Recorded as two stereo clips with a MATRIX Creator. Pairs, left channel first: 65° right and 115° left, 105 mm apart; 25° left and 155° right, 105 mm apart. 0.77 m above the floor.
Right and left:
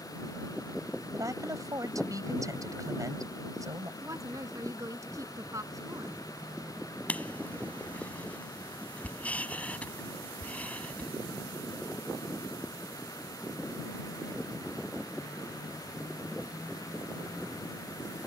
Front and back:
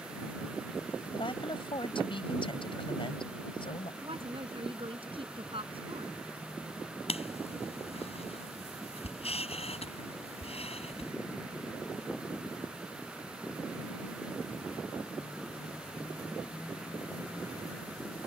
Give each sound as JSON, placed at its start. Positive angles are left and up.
{"t": 1.1, "sound": "a woman speaking", "azimuth_deg": 55}
{"t": 4.0, "sound": "a woman speaking", "azimuth_deg": 170}
{"t": 7.1, "sound": "writing", "azimuth_deg": 10}